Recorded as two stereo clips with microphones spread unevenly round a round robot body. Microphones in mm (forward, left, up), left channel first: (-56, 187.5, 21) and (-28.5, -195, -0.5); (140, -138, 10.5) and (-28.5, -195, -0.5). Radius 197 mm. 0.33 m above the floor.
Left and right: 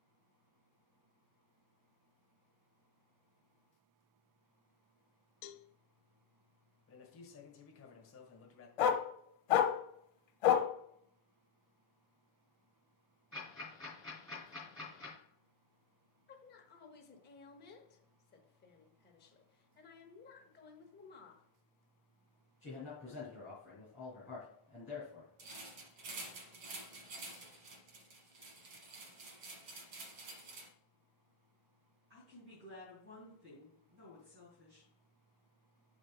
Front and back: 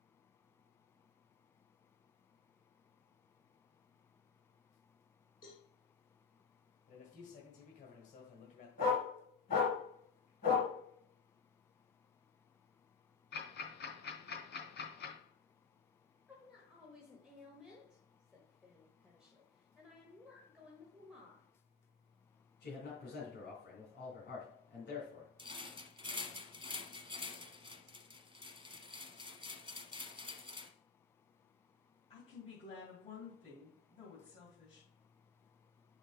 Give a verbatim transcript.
In a few seconds, he recovered himself and looked around. I'm not always an ailment, said Fanny pettishly, and I am not going with Mamma. She had not presented her offering with all her heart, and therefore... I can be glad of one thing, though it's selfish.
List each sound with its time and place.
5.4 s a cowbell: 85° left, 0.9 m
6.9 s a man speaking: 50° left, 1.4 m
8.8 s a dog barking: 80° left, 1.0 m
13.3 s ticking: straight ahead, 3 m
16.3 s a woman speaking: 120° left, 1.1 m
22.6 s a man speaking: straight ahead, 3 m
25.4 s a rattle: 95° right, 1.1 m
32.1 s a woman speaking: 35° right, 2.5 m